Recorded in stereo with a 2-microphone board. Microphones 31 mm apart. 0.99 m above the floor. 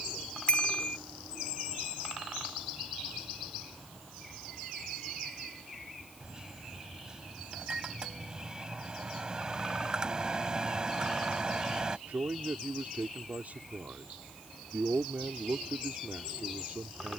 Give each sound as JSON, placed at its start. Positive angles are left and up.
{"t": 0.5, "sound": "a bicycle bell", "side_deg": 35}
{"t": 6.2, "sound": "a microwave", "side_deg": -25}
{"t": 12.1, "sound": "a man speaking", "side_deg": -60}